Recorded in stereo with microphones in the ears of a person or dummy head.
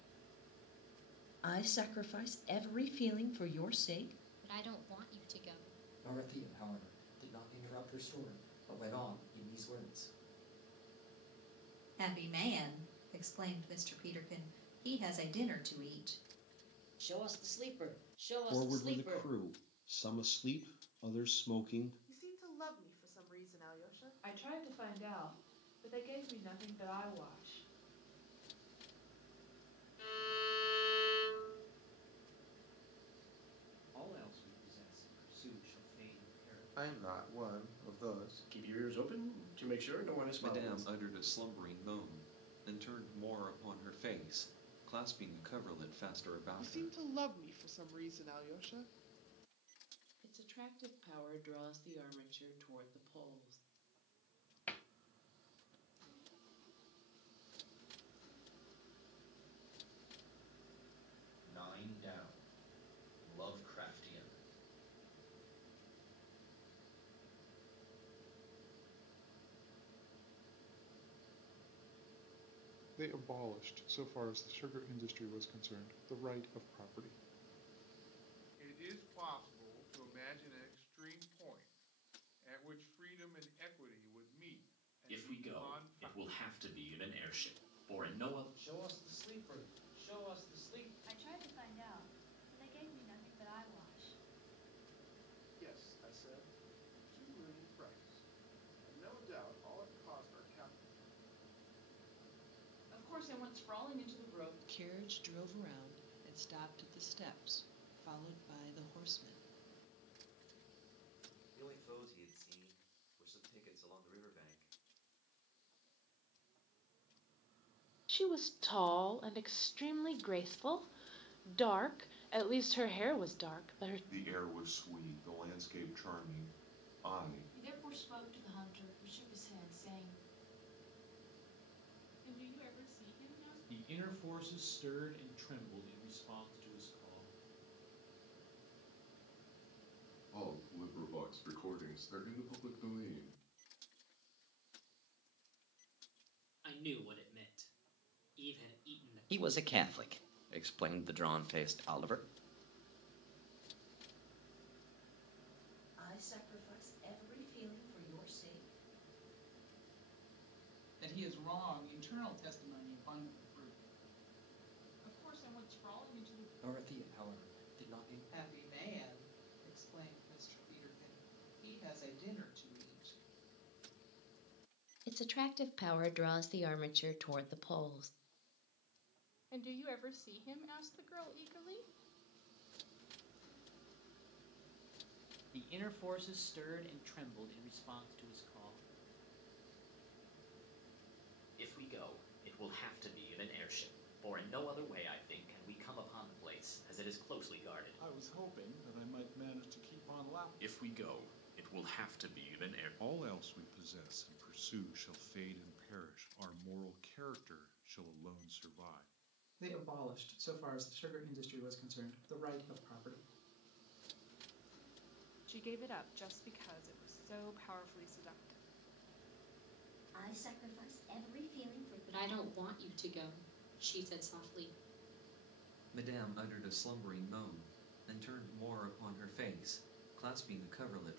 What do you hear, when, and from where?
1.4 s a woman speaking: 45° left (ahead or behind), 0.6 m
4.4 s a woman speaking: 70° right (ahead or behind), 1.2 m
6.0 s a man speaking: 25° left (ahead or behind), 2.0 m
12.0 s a woman speaking: 50° right (ahead or behind), 2 m
17.0 s a man speaking: 40° right (ahead or behind), 1.7 m
18.5 s a man speaking: 40° left (ahead or behind), 0.6 m
22.1 s a woman speaking: 20° left (ahead or behind), 1.3 m
24.2 s a woman speaking: 15° left (ahead or behind), 3.5 m
30.0 s a violin: 50° left (ahead or behind), 1.2 m
33.9 s a man speaking: 10° right (ahead or behind), 1.7 m
36.8 s a man speaking: 20° right (ahead or behind), 1.2 m
38.5 s a man speaking: 80° right, 2 m
40.4 s a man speaking: 55° right (ahead or behind), 1.4 m
46.6 s a woman speaking: 40° right (ahead or behind), 0.7 m
50.2 s a woman speaking: 60° right (ahead or behind), 2 m
54.7 s a cupboard door: 10° left (ahead or behind), 0.7 m
61.4 s a man speaking: 20° left (ahead or behind), 4.5 m
73.0 s a man speaking: 15° right (ahead or behind), 0.7 m
78.6 s a man speaking: 5° right (ahead or behind), 1.5 m
85.1 s a man speaking: 35° right (ahead or behind), 2.5 m
88.6 s a man speaking: 10° left (ahead or behind), 4.5 m
91.1 s a woman speaking: 5° right (ahead or behind), 4.5 m
95.6 s a man speaking: 5° left (ahead or behind), 4.5 m
102.9 s a woman speaking: 10° left (ahead or behind), 4 m
104.6 s a woman speaking: 60° right (ahead or behind), 1.0 m
111.6 s a man speaking: 20° left (ahead or behind), 2 m
118.1 s a woman speaking: 5° left (ahead or behind), 0.6 m
124.1 s a man speaking: 15° right (ahead or behind), 1.9 m
127.5 s a woman speaking: centre (ahead or behind), 5 m
132.2 s a woman speaking: 35° left (ahead or behind), 1.9 m
133.7 s a man speaking: 35° right (ahead or behind), 1.4 m
140.3 s a man speaking: 25° left (ahead or behind), 3 m
146.6 s a man speaking: 65° right (ahead or behind), 3 m
149.3 s a man speaking: 25° right (ahead or behind), 0.6 m
156.0 s a woman speaking: 20° left (ahead or behind), 3.5 m
161.0 s a woman speaking: 75° right (ahead or behind), 3 m
165.0 s a woman speaking: 35° left (ahead or behind), 2 m
166.6 s a man speaking: 25° right (ahead or behind), 1.3 m
168.3 s a woman speaking: 20° left (ahead or behind), 4 m
175.1 s a woman speaking: 55° left (ahead or behind), 0.6 m
179.5 s a woman speaking: 20° left (ahead or behind), 0.7 m
185.5 s a man speaking: 5° right (ahead or behind), 0.9 m
191.6 s a man speaking: 15° left (ahead or behind), 2.0 m
198.0 s a man speaking: 85° right, 1.2 m
200.6 s a man speaking: 65° right (ahead or behind), 1.1 m
203.0 s a man speaking: 70° right (ahead or behind), 0.6 m
209.6 s a man speaking: 80° right, 1.9 m
215.5 s a woman speaking: 15° left (ahead or behind), 0.6 m
220.1 s a woman speaking: 10° right (ahead or behind), 4 m
222.1 s a woman speaking: 65° right (ahead or behind), 3 m
225.9 s a man speaking: 65° right (ahead or behind), 1.8 m